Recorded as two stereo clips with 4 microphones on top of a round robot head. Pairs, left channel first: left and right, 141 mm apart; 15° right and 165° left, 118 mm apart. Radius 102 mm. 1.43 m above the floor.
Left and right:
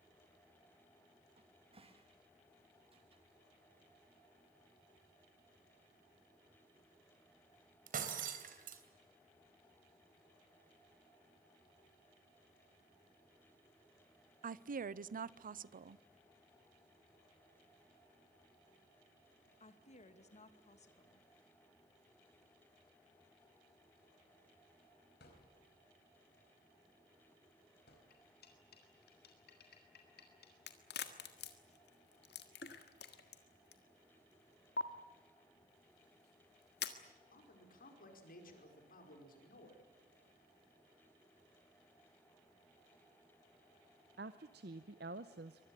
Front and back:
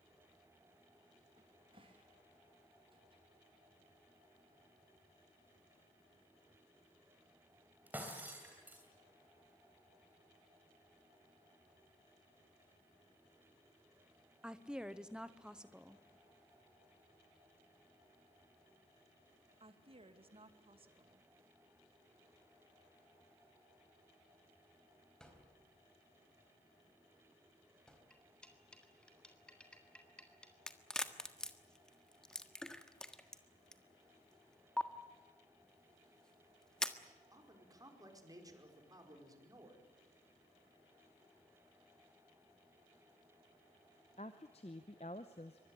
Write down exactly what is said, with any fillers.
I fear it is not possible. I fear it is not possible. Often the complex nature of the problem is ignored. After tea, the Allisons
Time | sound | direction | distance
1.4 | a cupboard door | 140° right | 2.5 m
7.9 | breaking glass | 110° right | 3 m
14.4 | a woman speaking | 110° right | 0.7 m
19.6 | a woman speaking | 130° left | 2.5 m
25.2 | a thud | 70° left | 4.5 m
28.1 | cutlery clinking | 70° left | 3.5 m
30.7 | a crack | 70° left | 1.6 m
37.3 | a man speaking | 110° left | 5 m
44.2 | a woman speaking | 70° right | 0.6 m